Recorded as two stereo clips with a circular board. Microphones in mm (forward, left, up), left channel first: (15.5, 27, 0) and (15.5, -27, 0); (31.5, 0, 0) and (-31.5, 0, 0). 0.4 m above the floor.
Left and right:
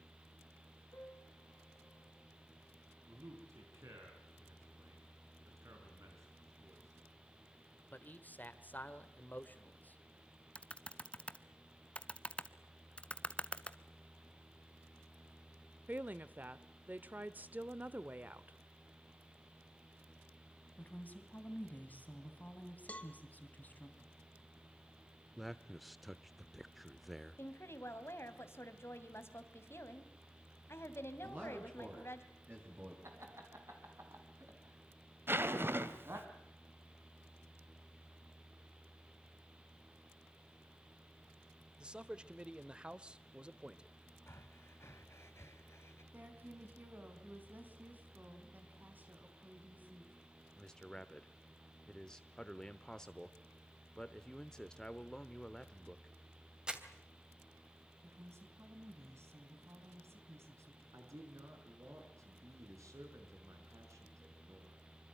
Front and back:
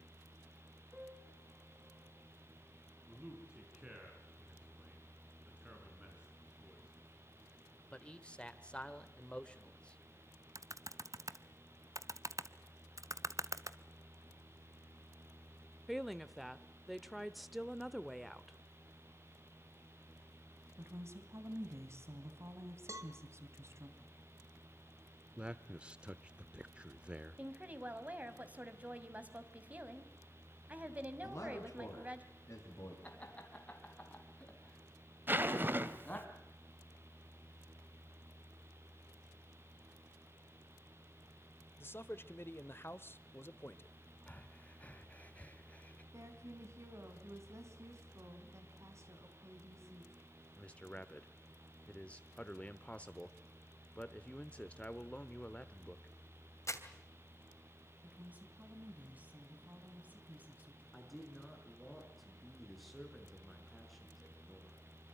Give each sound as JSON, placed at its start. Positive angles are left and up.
{"t": 0.9, "sound": "a piano", "azimuth_deg": 100, "distance_m": 5.5}
{"t": 3.1, "sound": "a man speaking", "azimuth_deg": -105, "distance_m": 5.0}
{"t": 7.9, "sound": "a man speaking", "azimuth_deg": 65, "distance_m": 1.7}
{"t": 10.6, "sound": "typing on a keyboard", "azimuth_deg": 155, "distance_m": 1.0}
{"t": 15.9, "sound": "a woman speaking", "azimuth_deg": -90, "distance_m": 0.9}
{"t": 20.8, "sound": "a woman speaking", "azimuth_deg": 145, "distance_m": 3.5}
{"t": 22.9, "sound": "a cowbell", "azimuth_deg": 155, "distance_m": 1.7}
{"t": 25.4, "sound": "a man speaking", "azimuth_deg": 180, "distance_m": 0.7}
{"t": 27.4, "sound": "a woman speaking", "azimuth_deg": 120, "distance_m": 3.0}
{"t": 31.2, "sound": "a man speaking", "azimuth_deg": -40, "distance_m": 5.0}
{"t": 33.0, "sound": "laughter", "azimuth_deg": -65, "distance_m": 3.5}
{"t": 35.3, "sound": "a zipper", "azimuth_deg": -130, "distance_m": 1.6}
{"t": 41.8, "sound": "a man speaking", "azimuth_deg": -25, "distance_m": 1.1}
{"t": 44.3, "sound": "breathing", "azimuth_deg": 65, "distance_m": 2.0}
{"t": 46.1, "sound": "a woman speaking", "azimuth_deg": -145, "distance_m": 4.5}
{"t": 50.6, "sound": "a man speaking", "azimuth_deg": 35, "distance_m": 1.0}
{"t": 56.7, "sound": "crumpling", "azimuth_deg": -20, "distance_m": 3.0}
{"t": 58.0, "sound": "a woman speaking", "azimuth_deg": -115, "distance_m": 4.0}
{"t": 60.9, "sound": "a man speaking", "azimuth_deg": -90, "distance_m": 6.5}